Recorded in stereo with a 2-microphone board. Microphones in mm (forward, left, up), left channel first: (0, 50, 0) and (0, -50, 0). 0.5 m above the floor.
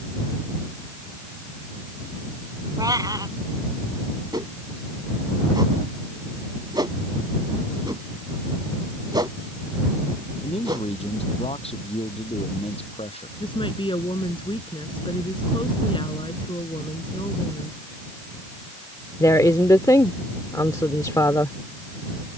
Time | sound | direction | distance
2.8 | a cat meowing | 35° right (ahead or behind) | ?
4.3 | a whoosh | 45° right (ahead or behind) | ?
10.4 | a man speaking | 85° left | ?
13.4 | a woman speaking | 55° left (ahead or behind) | ?
19.2 | a woman speaking | 35° left (ahead or behind) | ?